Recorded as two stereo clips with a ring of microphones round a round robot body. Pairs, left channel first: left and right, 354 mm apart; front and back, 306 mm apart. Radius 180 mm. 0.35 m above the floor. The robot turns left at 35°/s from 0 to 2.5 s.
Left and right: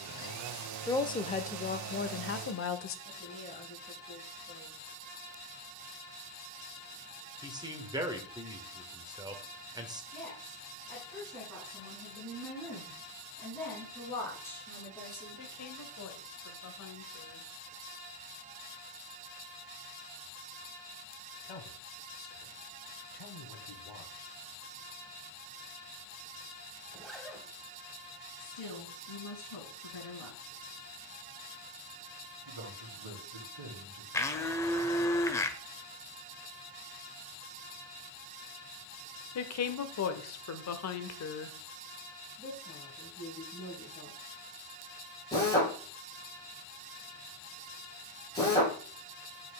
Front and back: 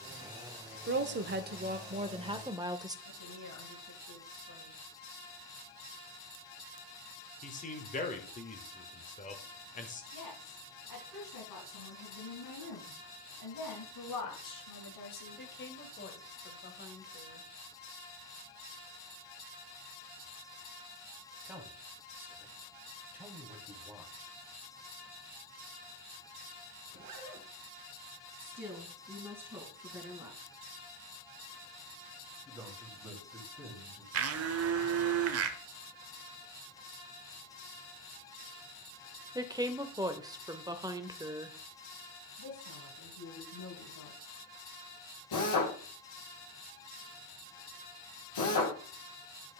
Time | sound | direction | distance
0.9 | a woman speaking | 165° left | 1.0 m
3.0 | a woman speaking | 20° left | 5.5 m
7.4 | a man speaking | 25° right | 1.4 m
10.1 | a woman speaking | 5° left | 4.5 m
13.9 | a woman speaking | 5° left | 6 m
15.4 | a woman speaking | 50° left | 2.0 m
21.4 | a man speaking | 95° left | 2.5 m
26.9 | a zipper | straight behind | 2.5 m
28.4 | a woman speaking | 100° left | 3.5 m
32.5 | a man speaking | 95° right | 2.5 m
34.1 | a blender | 170° left | 0.9 m
39.4 | a woman speaking | 105° left | 1.1 m
42.4 | a woman speaking | 20° left | 5.5 m
45.3 | a drill | 10° left | 6 m